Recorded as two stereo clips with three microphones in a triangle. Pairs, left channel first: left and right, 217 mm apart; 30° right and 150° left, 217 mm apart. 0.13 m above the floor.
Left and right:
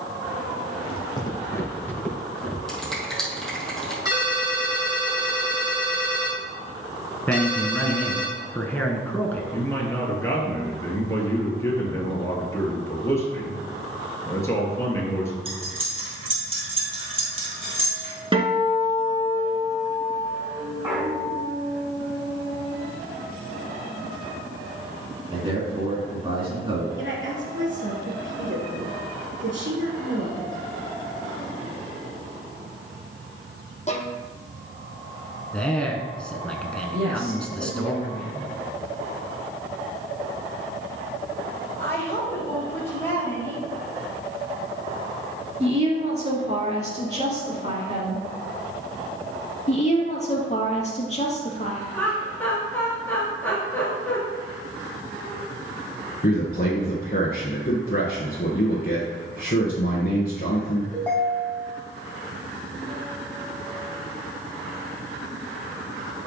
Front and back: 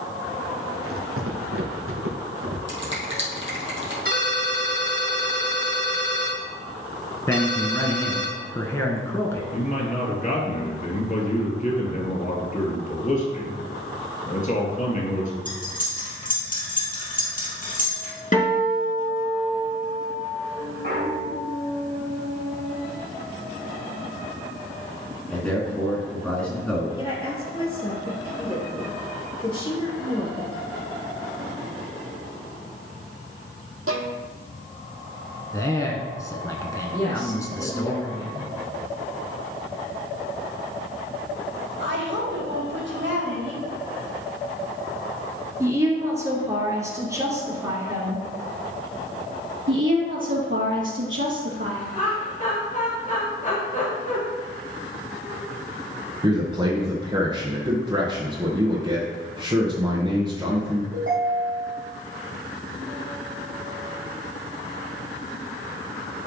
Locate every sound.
0.9 s footsteps: 155° left, 2.0 m; by 2.6 s straight behind, 3 m
2.7 s a finger snap: straight behind, 3 m
4.0 s a ringtone: 160° right, 3.5 m
7.3 s a man speaking: 20° left, 1.2 m
9.5 s a man speaking: 15° left, 2 m
15.4 s cutlery clinking: 80° right, 2.5 m
18.3 s a guitar: 40° right, 1.5 m
20.8 s a clunk: 170° right, 1.8 m
25.3 s a man speaking: 105° right, 1.7 m
27.0 s a woman speaking: 95° right, 2.5 m
33.9 s a violin: 145° left, 1.0 m
35.5 s a man speaking: 15° left, 1.0 m
36.9 s a man speaking: 105° right, 2 m
41.8 s a woman speaking: 165° left, 3.5 m
45.6 s a woman speaking: 140° right, 2.5 m
49.7 s a woman speaking: 145° left, 2.5 m
51.9 s laughter: 10° left, 2.5 m
56.2 s a man speaking: 90° left, 1.5 m
60.9 s a ringtone: 175° left, 3 m